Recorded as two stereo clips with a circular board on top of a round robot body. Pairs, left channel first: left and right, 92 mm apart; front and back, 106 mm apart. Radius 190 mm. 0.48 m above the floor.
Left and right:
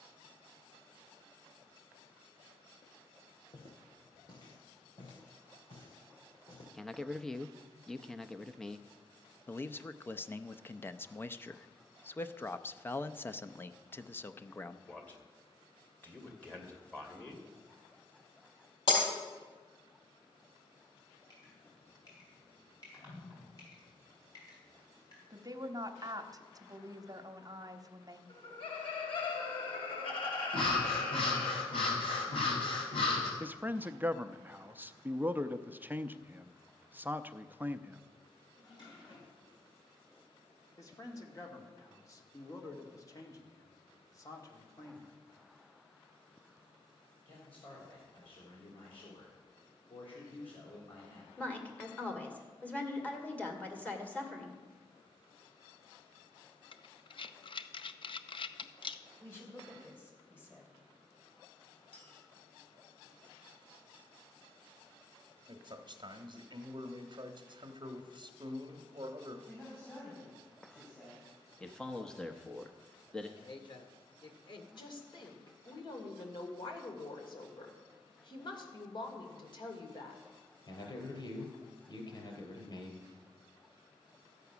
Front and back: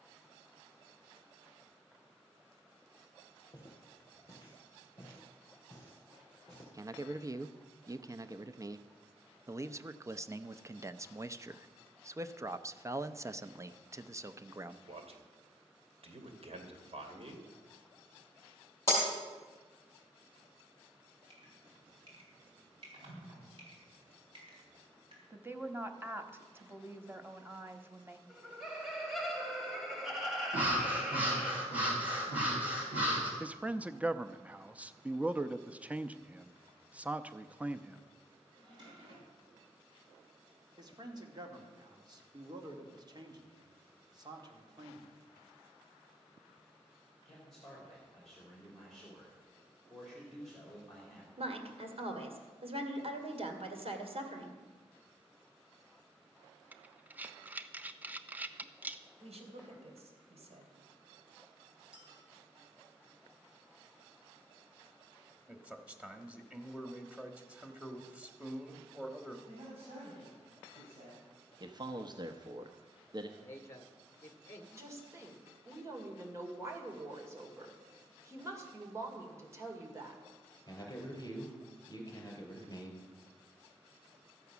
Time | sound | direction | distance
3.5 | footsteps | 55° left | 4.5 m
6.7 | a man speaking | 170° left | 0.7 m
9.5 | a man speaking | 140° left | 0.7 m
14.9 | a man speaking | 160° left | 2.5 m
18.9 | breaking glass | 65° left | 3.5 m
21.3 | dripping | 140° left | 5 m
25.3 | a woman speaking | 115° right | 1.2 m
28.3 | laughter | 90° left | 4 m
30.5 | breathing | 105° left | 3 m
33.4 | a man speaking | 125° right | 0.7 m
38.6 | a drawer | 130° left | 5 m
40.8 | a man speaking | 135° left | 2 m
47.2 | a man speaking | 85° left | 3.5 m
51.4 | a woman speaking | 160° left | 2 m
56.7 | breathing | 105° left | 0.7 m
59.2 | a woman speaking | 155° left | 3 m
61.9 | a clink | 100° left | 4.5 m
65.5 | a man speaking | 100° right | 1.2 m
69.5 | a man speaking | 155° left | 4.5 m
71.6 | a man speaking | 170° left | 1.0 m
73.4 | a man speaking | 65° left | 1.7 m
74.7 | a woman speaking | 115° left | 2.5 m
80.7 | a man speaking | 55° left | 3.5 m